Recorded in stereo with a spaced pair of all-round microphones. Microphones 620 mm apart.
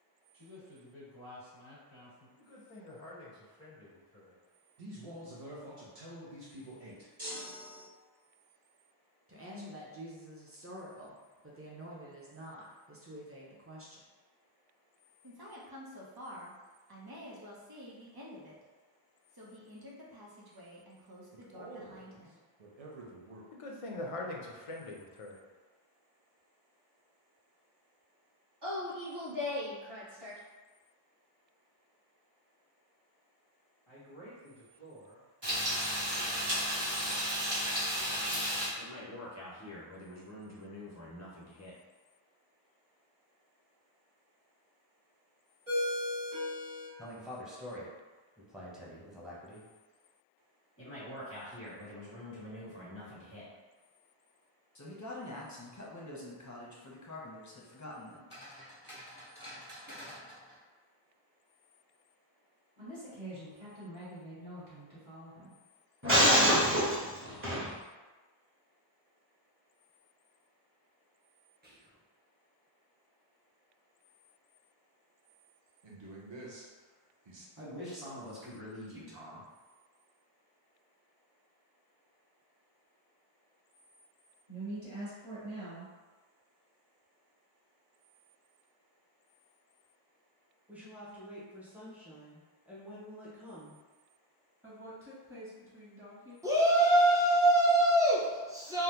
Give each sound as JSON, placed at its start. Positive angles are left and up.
{"t": 0.3, "sound": "a man speaking", "side_deg": 35, "distance_m": 1.8}
{"t": 2.4, "sound": "a man speaking", "side_deg": 25, "distance_m": 1.7}
{"t": 4.8, "sound": "a man speaking", "side_deg": -80, "distance_m": 0.8}
{"t": 7.2, "sound": "a chime", "side_deg": -45, "distance_m": 1.1}
{"t": 9.3, "sound": "a woman speaking", "side_deg": -25, "distance_m": 0.6}
{"t": 15.2, "sound": "a woman speaking", "side_deg": -40, "distance_m": 0.7}
{"t": 21.3, "sound": "a man speaking", "side_deg": -75, "distance_m": 0.7}
{"t": 23.5, "sound": "a man speaking", "side_deg": 65, "distance_m": 0.6}
{"t": 28.6, "sound": "a woman speaking", "side_deg": -45, "distance_m": 1.1}
{"t": 33.9, "sound": "a man speaking", "side_deg": 50, "distance_m": 1.1}
{"t": 35.4, "sound": "frying", "side_deg": -50, "distance_m": 1.0}
{"t": 38.8, "sound": "a man speaking", "side_deg": 25, "distance_m": 0.8}
{"t": 45.7, "sound": "a ringtone", "side_deg": -70, "distance_m": 1.1}
{"t": 47.0, "sound": "a man speaking", "side_deg": 0, "distance_m": 0.7}
{"t": 50.8, "sound": "a man speaking", "side_deg": 20, "distance_m": 1.6}
{"t": 54.8, "sound": "a man speaking", "side_deg": 30, "distance_m": 0.6}
{"t": 58.3, "sound": "footsteps", "side_deg": 35, "distance_m": 1.9}
{"t": 62.8, "sound": "a woman speaking", "side_deg": -70, "distance_m": 1.7}
{"t": 66.0, "sound": "breaking glass", "side_deg": -20, "distance_m": 0.7}
{"t": 71.6, "sound": "whispering", "side_deg": -15, "distance_m": 0.7}
{"t": 75.8, "sound": "a man speaking", "side_deg": -50, "distance_m": 0.8}
{"t": 77.6, "sound": "a man speaking", "side_deg": -40, "distance_m": 1.3}
{"t": 84.5, "sound": "a woman speaking", "side_deg": -60, "distance_m": 1.6}
{"t": 90.7, "sound": "a woman speaking", "side_deg": -5, "distance_m": 0.8}
{"t": 94.6, "sound": "a woman speaking", "side_deg": -20, "distance_m": 0.9}
{"t": 96.4, "sound": "a shout", "side_deg": -5, "distance_m": 0.5}